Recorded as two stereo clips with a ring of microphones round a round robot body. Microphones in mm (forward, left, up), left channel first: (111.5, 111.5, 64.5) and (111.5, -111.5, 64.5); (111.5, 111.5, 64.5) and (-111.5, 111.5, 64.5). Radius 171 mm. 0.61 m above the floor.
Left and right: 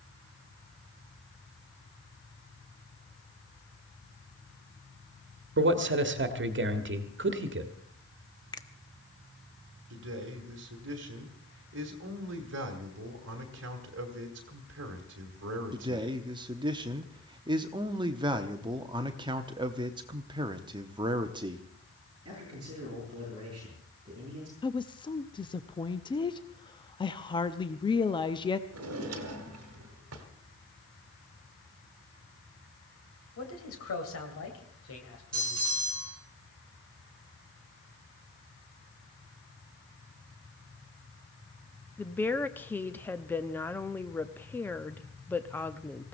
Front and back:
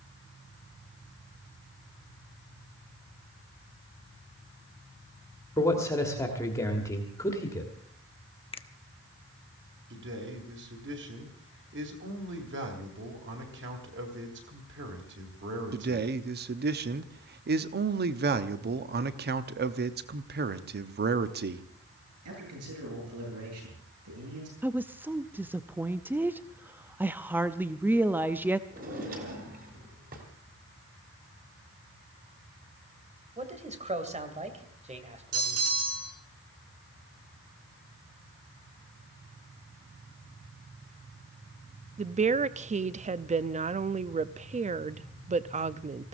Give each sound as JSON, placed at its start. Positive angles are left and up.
{"t": 5.6, "sound": "a man speaking", "azimuth_deg": -75, "distance_m": 1.4}
{"t": 8.5, "sound": "a finger snap", "azimuth_deg": 35, "distance_m": 1.0}
{"t": 9.9, "sound": "a man speaking", "azimuth_deg": -135, "distance_m": 2.5}
{"t": 15.7, "sound": "a man speaking", "azimuth_deg": -155, "distance_m": 0.8}
{"t": 22.2, "sound": "a man speaking", "azimuth_deg": -165, "distance_m": 9.5}
{"t": 24.6, "sound": "a woman speaking", "azimuth_deg": 110, "distance_m": 0.7}
{"t": 28.7, "sound": "a drawer", "azimuth_deg": -120, "distance_m": 1.7}
{"t": 33.4, "sound": "a man speaking", "azimuth_deg": 120, "distance_m": 2.5}
{"t": 35.3, "sound": "a bell", "azimuth_deg": 175, "distance_m": 4.5}
{"t": 42.0, "sound": "a woman speaking", "azimuth_deg": 160, "distance_m": 0.6}